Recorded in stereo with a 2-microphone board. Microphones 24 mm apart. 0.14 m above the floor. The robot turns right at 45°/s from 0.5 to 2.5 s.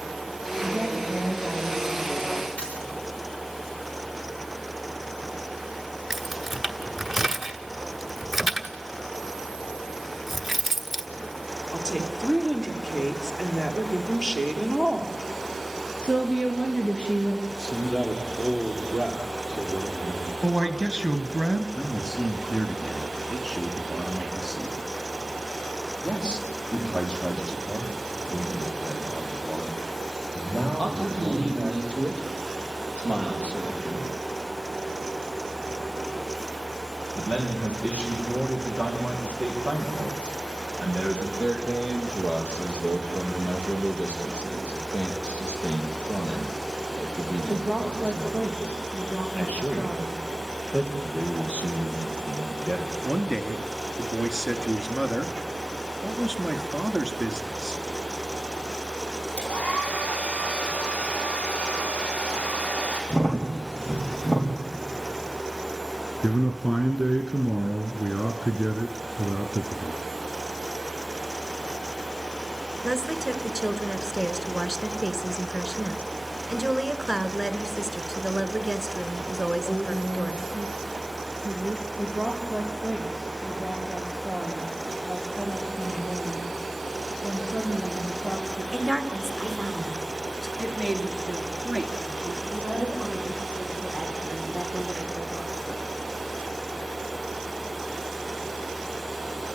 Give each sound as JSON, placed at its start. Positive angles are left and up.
{"t": 0.6, "sound": "a woman speaking", "azimuth_deg": -35, "distance_m": 7.5}
{"t": 2.6, "sound": "a dropped coin", "side_deg": 65, "distance_m": 9.5}
{"t": 6.1, "sound": "keys jangling", "side_deg": -5, "distance_m": 1.4}
{"t": 11.7, "sound": "a woman speaking", "side_deg": 10, "distance_m": 3.0}
{"t": 16.0, "sound": "a woman speaking", "side_deg": 40, "distance_m": 2.5}
{"t": 17.5, "sound": "a man speaking", "side_deg": 10, "distance_m": 3.5}
{"t": 20.4, "sound": "a woman speaking", "side_deg": -30, "distance_m": 1.5}
{"t": 21.8, "sound": "a man speaking", "side_deg": 15, "distance_m": 1.7}
{"t": 26.0, "sound": "a man speaking", "side_deg": 35, "distance_m": 4.5}
{"t": 30.8, "sound": "a man speaking", "side_deg": 55, "distance_m": 6.0}
{"t": 37.1, "sound": "a man speaking", "side_deg": 65, "distance_m": 6.5}
{"t": 41.4, "sound": "a man speaking", "side_deg": 60, "distance_m": 3.5}
{"t": 47.5, "sound": "a woman speaking", "side_deg": 60, "distance_m": 6.0}
{"t": 49.3, "sound": "a man speaking", "side_deg": 65, "distance_m": 2.5}
{"t": 51.0, "sound": "a man speaking", "side_deg": 70, "distance_m": 3.0}
{"t": 53.0, "sound": "a man speaking", "side_deg": 10, "distance_m": 1.5}
{"t": 59.4, "sound": "a hair dryer", "side_deg": 80, "distance_m": 6.5}
{"t": 63.1, "sound": "a crack", "side_deg": 45, "distance_m": 4.0}
{"t": 66.2, "sound": "a man speaking", "side_deg": -30, "distance_m": 1.7}
{"t": 72.8, "sound": "a woman speaking", "side_deg": -20, "distance_m": 1.4}
{"t": 79.6, "sound": "a woman speaking", "side_deg": 70, "distance_m": 4.0}
{"t": 82.0, "sound": "a woman speaking", "side_deg": 30, "distance_m": 5.5}
{"t": 88.7, "sound": "a woman speaking", "side_deg": -5, "distance_m": 1.8}
{"t": 90.6, "sound": "a woman speaking", "side_deg": 25, "distance_m": 2.0}
{"t": 92.5, "sound": "a woman speaking", "side_deg": 80, "distance_m": 10.0}